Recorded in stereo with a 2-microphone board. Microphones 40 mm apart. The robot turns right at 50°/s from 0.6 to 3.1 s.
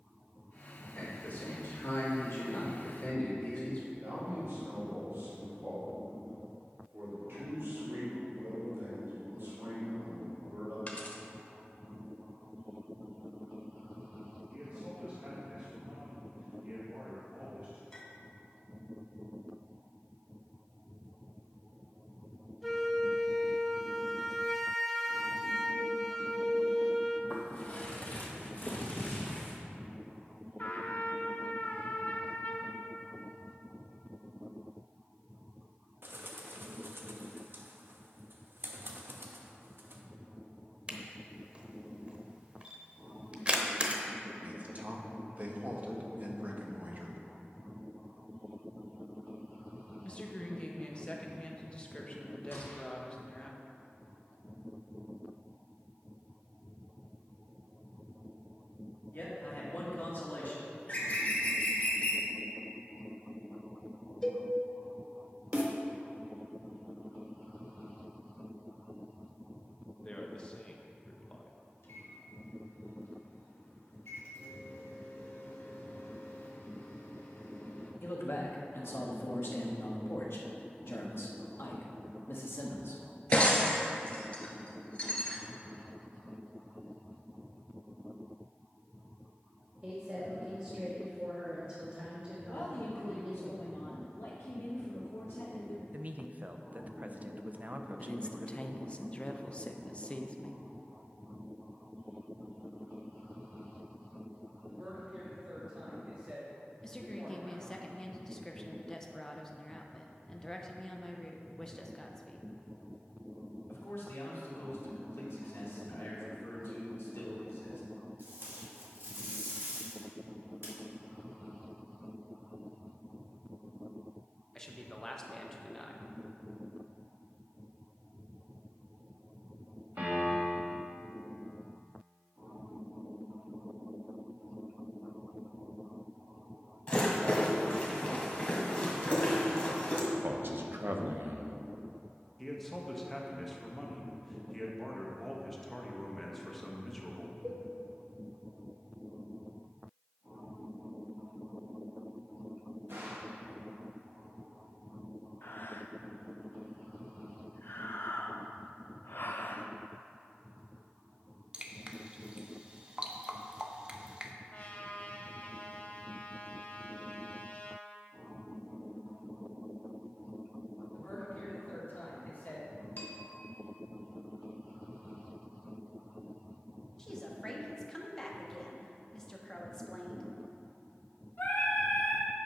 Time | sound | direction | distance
0.9 | a man speaking | 30° left | 2.5 m
4.0 | a man speaking | 75° right (ahead or behind) | 3 m
10.9 | a dropped coin | 35° left (ahead or behind) | 1.2 m
14.5 | a man speaking | 40° right (ahead or behind) | 1.6 m
17.9 | a clink | 20° left (ahead or behind) | 1.3 m
22.6 | a flute | centre (ahead or behind) | 0.8 m
27.3 | footsteps | 25° left (ahead or behind) | 1.7 m
30.6 | a trumpet | 40° left (ahead or behind) | 0.7 m
36.0 | a bird | 60° right (ahead or behind) | 0.9 m
40.9 | a camera shutter | 30° right (ahead or behind) | 0.9 m
44.4 | a man speaking | 40° right (ahead or behind) | 1.1 m
50.0 | a woman speaking | 25° left (ahead or behind) | 1.1 m
52.5 | a gunshot | 65° left (ahead or behind) | 2.5 m
59.1 | a man speaking | 50° left (ahead or behind) | 2 m
60.8 | a bird | 40° left (ahead or behind) | 1.9 m
64.2 | a cowbell | 10° left (ahead or behind) | 1.0 m
65.5 | a snare drum | 50° right (ahead or behind) | 1.2 m
70.0 | a man speaking | 25° left (ahead or behind) | 0.9 m
71.8 | a microwave | 75° left (ahead or behind) | 1.4 m
78.0 | a man speaking | 70° left (ahead or behind) | 1.4 m
83.3 | breaking glass | 30° left (ahead or behind) | 1.5 m
89.8 | a woman speaking | 35° right (ahead or behind) | 1.9 m
92.5 | a woman speaking | 80° left | 1.3 m
95.9 | a man speaking | 40° right (ahead or behind) | 0.6 m
98.0 | a man speaking | 30° left (ahead or behind) | 0.5 m
104.7 | a man speaking | 40° right (ahead or behind) | 1.5 m
106.8 | a woman speaking | 15° left (ahead or behind) | 0.7 m
113.7 | a man speaking | 90° left | 2 m
118.2 | tape being pulled | 60° right (ahead or behind) | 1.8 m
124.5 | a man speaking | 15° left (ahead or behind) | 0.8 m
130.0 | a piano | 45° right (ahead or behind) | 2.5 m
136.9 | a rattle | 30° left (ahead or behind) | 1.8 m
140.1 | a man speaking | 60° right (ahead or behind) | 0.8 m
142.4 | a man speaking | 10° left (ahead or behind) | 1.3 m
147.4 | a cowbell | 35° right (ahead or behind) | 1.8 m
152.9 | a gunshot | 70° right (ahead or behind) | 1.6 m
155.4 | breathing | 60° left (ahead or behind) | 0.5 m
161.5 | dripping | 25° right (ahead or behind) | 0.6 m
164.5 | a trumpet | 40° left (ahead or behind) | 0.8 m
170.9 | a man speaking | 50° left (ahead or behind) | 2.5 m
173.0 | a bell | 50° left (ahead or behind) | 1.3 m
177.0 | a woman speaking | 15° left (ahead or behind) | 1.3 m
181.4 | singing | 50° left (ahead or behind) | 1.8 m